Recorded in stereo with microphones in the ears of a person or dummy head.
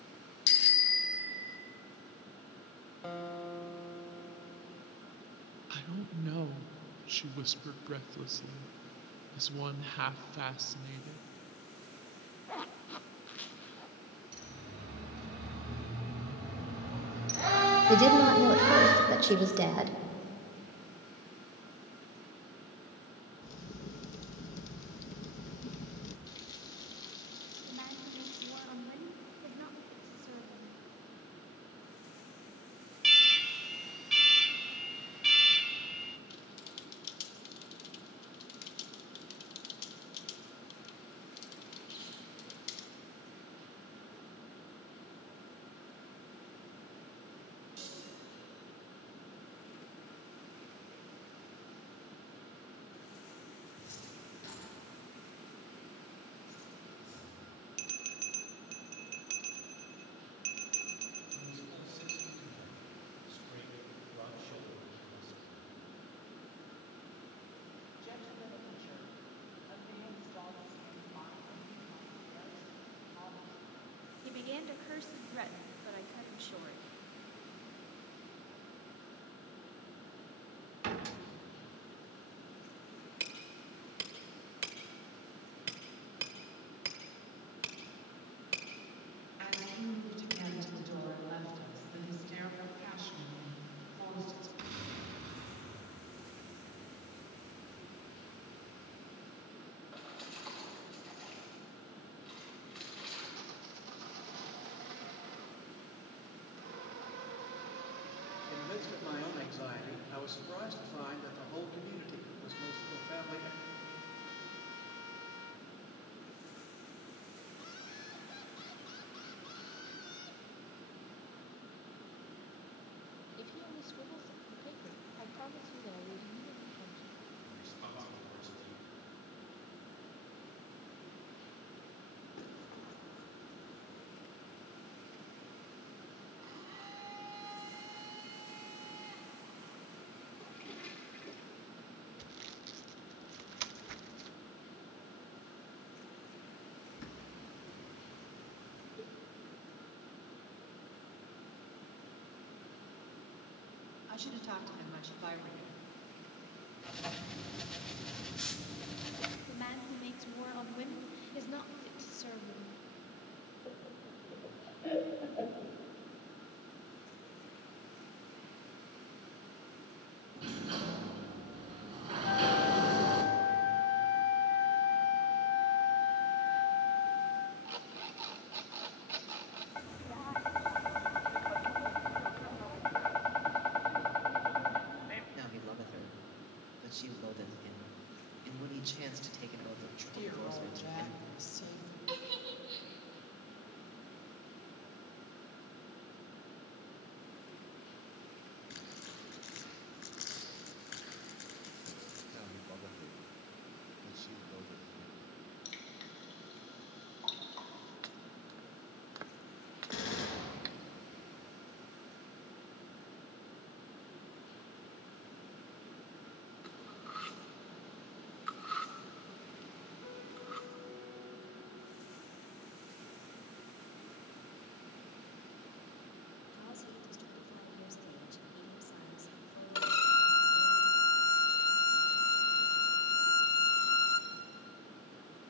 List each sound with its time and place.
0.5 s a bicycle bell: 65° left (ahead or behind), 2 m; by 1.6 s 25° left (ahead or behind), 2 m
3.0 s a guitar: centre (ahead or behind), 1.4 m
5.7 s a woman speaking: 65° right (ahead or behind), 0.6 m
12.5 s a zipper: 10° left (ahead or behind), 0.6 m
14.3 s a siren: 35° right (ahead or behind), 10 m; by 18.9 s 20° right (ahead or behind), 11 m
17.9 s a woman speaking: 20° right (ahead or behind), 1.7 m
23.4 s a crack: 45° left (ahead or behind), 1.0 m
26.3 s a running tap: 25° left (ahead or behind), 1.4 m
27.6 s a woman speaking: 70° right (ahead or behind), 1.0 m
33.0 s an alarm: centre (ahead or behind), 0.7 m
36.3 s typing on a keyboard: 60° left (ahead or behind), 1.5 m
41.9 s a squeak: 25° left (ahead or behind), 6 m
47.8 s a chime: 40° right (ahead or behind), 5 m
53.7 s a cupboard door: 15° left (ahead or behind), 7 m
57.8 s a bell: 40° right (ahead or behind), 0.7 m
61.3 s a man speaking: 65° right (ahead or behind), 8 m
68.0 s a woman speaking: 25° left (ahead or behind), 6.5 m
74.2 s a woman speaking: 75° right (ahead or behind), 1.1 m
80.8 s a door slam: 55° right (ahead or behind), 1.3 m
83.2 s hammering: 20° right (ahead or behind), 1.4 m
89.4 s a woman speaking: 60° right (ahead or behind), 8 m
94.6 s an explosion: 50° right (ahead or behind), 5 m
99.9 s a splash: centre (ahead or behind), 8.5 m
103.4 s sawing: 70° right (ahead or behind), 1.7 m
108.5 s a man speaking: 20° left (ahead or behind), 3.5 m
112.5 s a trumpet: 70° left (ahead or behind), 0.9 m
117.5 s laughter: 25° left (ahead or behind), 2 m
123.4 s a woman speaking: 20° left (ahead or behind), 1.3 m
127.4 s a man speaking: 60° right (ahead or behind), 8.5 m
132.4 s running footsteps: 75° left (ahead or behind), 6 m; by 134.0 s 65° left (ahead or behind), 4.5 m
136.4 s a blender: 25° right (ahead or behind), 3 m
140.4 s a toilet flushing: 5° left (ahead or behind), 1.3 m
142.2 s sawing: 65° right (ahead or behind), 0.6 m
146.8 s a bird: 70° left (ahead or behind), 1.7 m
149.0 s a cowbell: 10° left (ahead or behind), 3 m
154.1 s a woman speaking: 70° right (ahead or behind), 2.5 m
156.8 s writing: 5° left (ahead or behind), 1.3 m
159.5 s a woman speaking: 45° left (ahead or behind), 1.3 m
163.7 s laughter: 15° left (ahead or behind), 1.1 m
170.4 s a sliding door: 35° right (ahead or behind), 2 m
172.2 s a flute: 60° left (ahead or behind), 2 m
177.7 s an alarm clock: 20° right (ahead or behind), 1.4 m
179.8 s tapping: 10° left (ahead or behind), 1.0 m
185.3 s a man speaking: 65° right (ahead or behind), 2.5 m
190.1 s a woman speaking: 85° left, 2.5 m
192.1 s a giggle: 25° right (ahead or behind), 2.5 m
198.7 s tearing paper: 65° left (ahead or behind), 5.5 m
202.3 s a man speaking: 20° right (ahead or behind), 1.2 m
205.7 s dripping: 40° left (ahead or behind), 2.5 m
208.0 s chopping: 20° right (ahead or behind), 0.6 m
209.9 s a gunshot: 75° left (ahead or behind), 6 m
216.6 s cutlery clinking: 5° left (ahead or behind), 0.7 m
220.0 s a piano: 45° left (ahead or behind), 8.5 m
226.5 s a woman speaking: 85° left, 2.5 m
229.8 s a violin: 25° left (ahead or behind), 1.6 m